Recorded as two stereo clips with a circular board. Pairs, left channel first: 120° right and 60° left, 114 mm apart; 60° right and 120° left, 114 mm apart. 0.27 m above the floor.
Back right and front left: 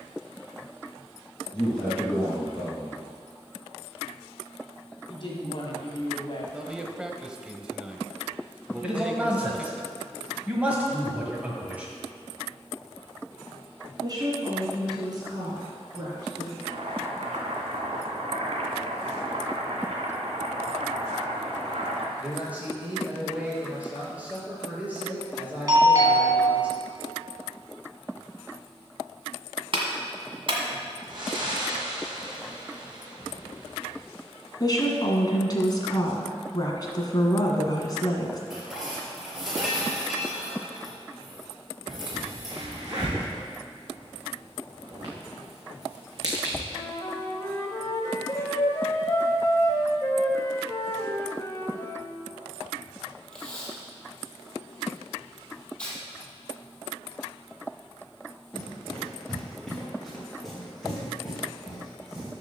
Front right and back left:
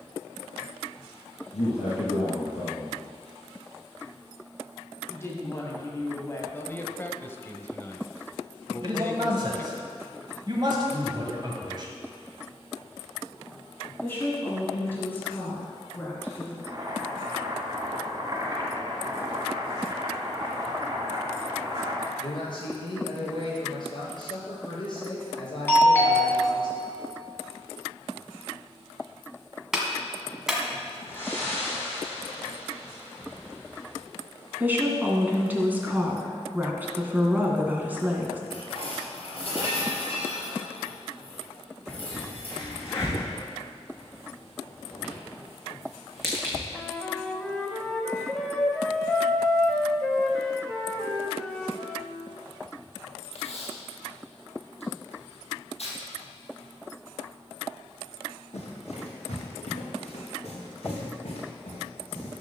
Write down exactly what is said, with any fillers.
You would have to go on with that. You didn't want to give you away. There'll be a practice game tonight. We'll it is all nonsense. You must do what your uncle wished. Bishop rolled into his car, wrapped with it. Do not see any other way for myself to suffer for his sake as I know Fisher followed him to his car, wrapped the fur rug about his legs.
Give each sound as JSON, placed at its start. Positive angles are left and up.
{"t": 1.5, "sound": "a man speaking", "azimuth_deg": -40, "distance_m": 3.5}
{"t": 5.1, "sound": "a woman speaking", "azimuth_deg": -120, "distance_m": 2.0}
{"t": 6.5, "sound": "a man speaking", "azimuth_deg": -15, "distance_m": 1.0}
{"t": 8.8, "sound": "a man speaking", "azimuth_deg": 130, "distance_m": 1.8}
{"t": 14.0, "sound": "a woman speaking", "azimuth_deg": 10, "distance_m": 3.0}
{"t": 16.6, "sound": "boiling", "azimuth_deg": 75, "distance_m": 2.0}
{"t": 22.2, "sound": "a man speaking", "azimuth_deg": -15, "distance_m": 4.5}
{"t": 25.7, "sound": "a doorbell", "azimuth_deg": 5, "distance_m": 3.0}
{"t": 29.7, "sound": "a clap", "azimuth_deg": 35, "distance_m": 1.8}
{"t": 31.1, "sound": "breathing", "azimuth_deg": 10, "distance_m": 3.0}
{"t": 34.6, "sound": "a woman speaking", "azimuth_deg": -165, "distance_m": 2.0}
{"t": 38.5, "sound": "dishes clattering", "azimuth_deg": -30, "distance_m": 4.0}
{"t": 41.9, "sound": "a crack", "azimuth_deg": 5, "distance_m": 3.0}
{"t": 46.7, "sound": "a flute", "azimuth_deg": -140, "distance_m": 1.1}
{"t": 53.3, "sound": "tape being pulled", "azimuth_deg": -40, "distance_m": 3.5}
{"t": 58.5, "sound": "running footsteps", "azimuth_deg": -40, "distance_m": 4.0}